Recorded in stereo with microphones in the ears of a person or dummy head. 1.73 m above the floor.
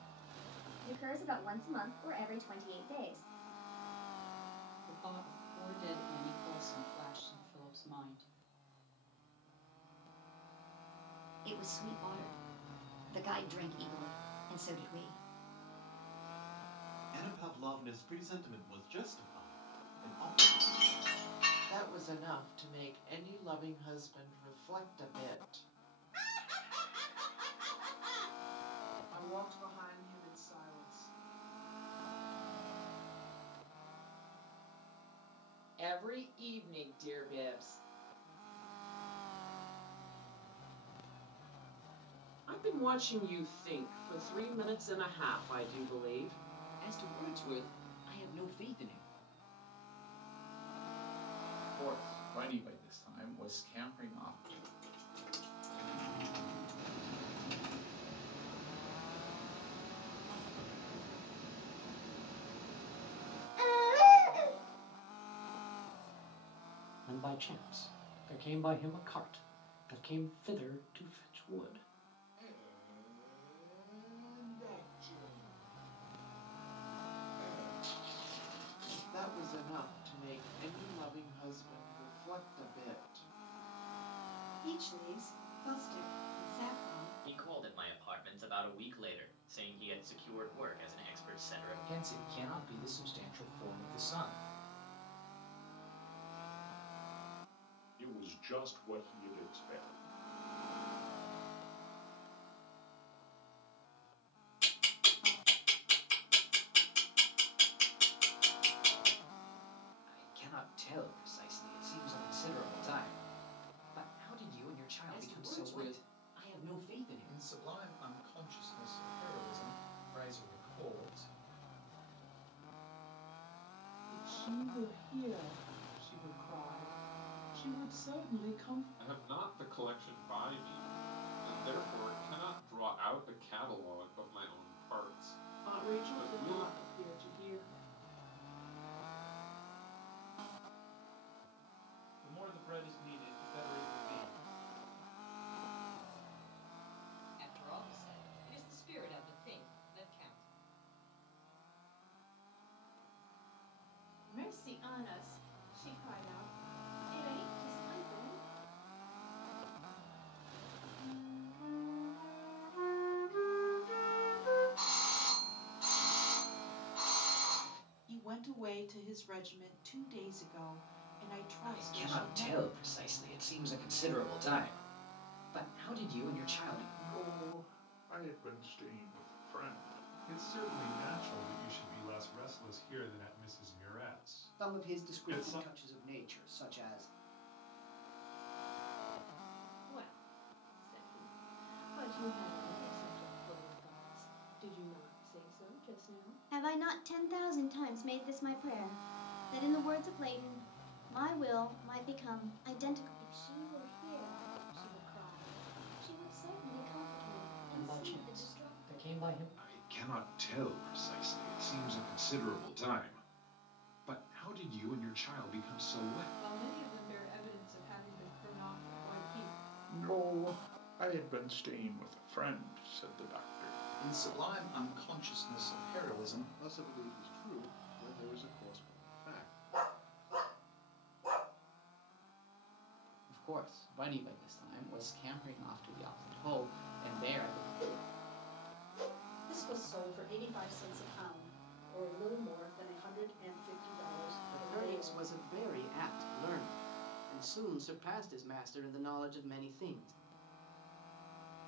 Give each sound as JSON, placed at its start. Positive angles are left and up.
{"t": 0.8, "sound": "a woman speaking", "side_deg": -20, "distance_m": 1.0}
{"t": 4.9, "sound": "a woman speaking", "side_deg": -10, "distance_m": 1.2}
{"t": 11.4, "sound": "a woman speaking", "side_deg": -35, "distance_m": 0.7}
{"t": 17.1, "sound": "a man speaking", "side_deg": -30, "distance_m": 0.6}
{"t": 20.4, "sound": "dishes clattering", "side_deg": 30, "distance_m": 1.2}
{"t": 21.7, "sound": "a woman speaking", "side_deg": -30, "distance_m": 0.8}
{"t": 26.1, "sound": "laughter", "side_deg": -50, "distance_m": 1.0}
{"t": 29.1, "sound": "a woman speaking", "side_deg": -10, "distance_m": 1.6}
{"t": 35.8, "sound": "a woman speaking", "side_deg": -35, "distance_m": 0.8}
{"t": 42.5, "sound": "a woman speaking", "side_deg": -80, "distance_m": 0.7}
{"t": 46.8, "sound": "a man speaking", "side_deg": 35, "distance_m": 0.6}
{"t": 51.6, "sound": "a man speaking", "side_deg": -10, "distance_m": 1.4}
{"t": 54.4, "sound": "dripping", "side_deg": -30, "distance_m": 1.4}
{"t": 56.8, "sound": "a hiss", "side_deg": -45, "distance_m": 0.9}
{"t": 63.6, "sound": "a baby crying", "side_deg": -50, "distance_m": 1.6}
{"t": 67.1, "sound": "a man speaking", "side_deg": 15, "distance_m": 0.7}
{"t": 72.4, "sound": "a man speaking", "side_deg": -75, "distance_m": 1.1}
{"t": 77.8, "sound": "tearing paper", "side_deg": -45, "distance_m": 0.9}
{"t": 79.1, "sound": "a woman speaking", "side_deg": 20, "distance_m": 0.8}
{"t": 84.6, "sound": "a woman speaking", "side_deg": 30, "distance_m": 0.9}
{"t": 87.2, "sound": "a man speaking", "side_deg": -70, "distance_m": 0.9}
{"t": 91.9, "sound": "a man speaking", "side_deg": -30, "distance_m": 0.9}
{"t": 98.0, "sound": "a man speaking", "side_deg": 50, "distance_m": 0.9}
{"t": 104.6, "sound": "ticking", "side_deg": 40, "distance_m": 0.6}
{"t": 110.1, "sound": "a man speaking", "side_deg": 50, "distance_m": 0.6}
{"t": 115.1, "sound": "a man speaking", "side_deg": -45, "distance_m": 0.8}
{"t": 117.3, "sound": "a man speaking", "side_deg": -20, "distance_m": 1.6}
{"t": 124.1, "sound": "a woman speaking", "side_deg": -25, "distance_m": 0.9}
{"t": 129.0, "sound": "a man speaking", "side_deg": -25, "distance_m": 1.1}
{"t": 135.7, "sound": "a woman speaking", "side_deg": -70, "distance_m": 0.6}
{"t": 142.2, "sound": "a man speaking", "side_deg": -20, "distance_m": 1.6}
{"t": 147.4, "sound": "a man speaking", "side_deg": 45, "distance_m": 1.4}
{"t": 154.3, "sound": "a woman speaking", "side_deg": 40, "distance_m": 0.7}
{"t": 161.0, "sound": "a flute", "side_deg": -40, "distance_m": 1.5}
{"t": 164.8, "sound": "a doorbell", "side_deg": -5, "distance_m": 0.7}
{"t": 168.1, "sound": "a woman speaking", "side_deg": 5, "distance_m": 1.0}
{"t": 171.7, "sound": "a man speaking", "side_deg": -45, "distance_m": 1.3}
{"t": 176.9, "sound": "a man speaking", "side_deg": 30, "distance_m": 0.9}
{"t": 180.3, "sound": "a man speaking", "side_deg": -20, "distance_m": 1.8}
{"t": 184.6, "sound": "a man speaking", "side_deg": -50, "distance_m": 0.8}
{"t": 189.9, "sound": "a woman speaking", "side_deg": 25, "distance_m": 1.0}
{"t": 196.5, "sound": "a woman speaking", "side_deg": 65, "distance_m": 0.5}
{"t": 203.2, "sound": "a woman speaking", "side_deg": -45, "distance_m": 1.0}
{"t": 207.7, "sound": "a man speaking", "side_deg": -20, "distance_m": 1.7}
{"t": 209.6, "sound": "a man speaking", "side_deg": 5, "distance_m": 1.0}
{"t": 216.4, "sound": "a woman speaking", "side_deg": -30, "distance_m": 0.6}
{"t": 219.9, "sound": "a man speaking", "side_deg": -30, "distance_m": 0.5}
{"t": 224.0, "sound": "a man speaking", "side_deg": 50, "distance_m": 1.1}
{"t": 226.6, "sound": "a man speaking", "side_deg": 55, "distance_m": 0.5}
{"t": 229.7, "sound": "a dog barking", "side_deg": -15, "distance_m": 1.8}
{"t": 233.3, "sound": "a man speaking", "side_deg": -30, "distance_m": 0.6}
{"t": 237.8, "sound": "a whoosh", "side_deg": -35, "distance_m": 0.7}
{"t": 239.5, "sound": "a woman speaking", "side_deg": -20, "distance_m": 1.5}
{"t": 244.5, "sound": "a man speaking", "side_deg": -85, "distance_m": 0.6}